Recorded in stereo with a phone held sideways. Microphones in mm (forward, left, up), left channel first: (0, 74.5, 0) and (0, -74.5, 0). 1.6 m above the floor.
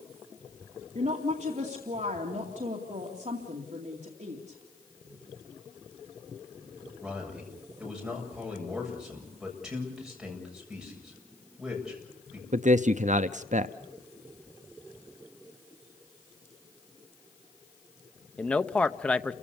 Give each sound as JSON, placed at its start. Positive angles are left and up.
{"t": 0.9, "sound": "a woman speaking", "side_deg": -55, "distance_m": 2.5}
{"t": 7.0, "sound": "a man speaking", "side_deg": -5, "distance_m": 7.5}
{"t": 12.5, "sound": "a man speaking", "side_deg": -55, "distance_m": 0.6}
{"t": 18.4, "sound": "a man speaking", "side_deg": 10, "distance_m": 0.7}